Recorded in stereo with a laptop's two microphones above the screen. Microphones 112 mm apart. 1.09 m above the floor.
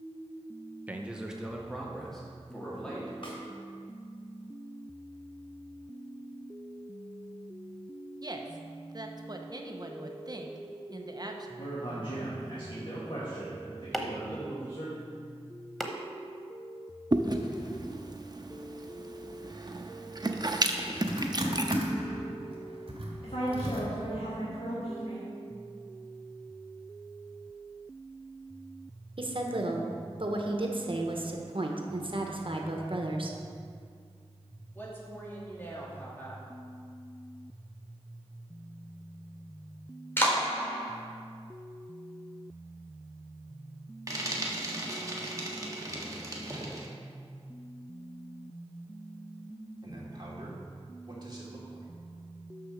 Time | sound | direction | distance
0.9 | a man speaking | 15° right (ahead or behind) | 0.8 m
3.2 | a snare drum | 50° left (ahead or behind) | 1.7 m
8.2 | a woman speaking | 35° right (ahead or behind) | 0.9 m
11.6 | a man speaking | 45° left (ahead or behind) | 2 m
13.9 | chopping | centre (ahead or behind) | 0.9 m
17.1 | chewing | 40° right (ahead or behind) | 0.6 m
21.1 | typing on a keyboard | 55° right (ahead or behind) | 1.8 m
23.2 | a woman speaking | 70° left (ahead or behind) | 1.9 m
29.2 | a woman speaking | 50° right (ahead or behind) | 0.9 m
34.8 | a woman speaking | 20° left (ahead or behind) | 2.5 m
40.2 | a clap | 20° left (ahead or behind) | 3.5 m
44.1 | frying | 30° right (ahead or behind) | 1.5 m
49.8 | a man speaking | 40° right (ahead or behind) | 2.5 m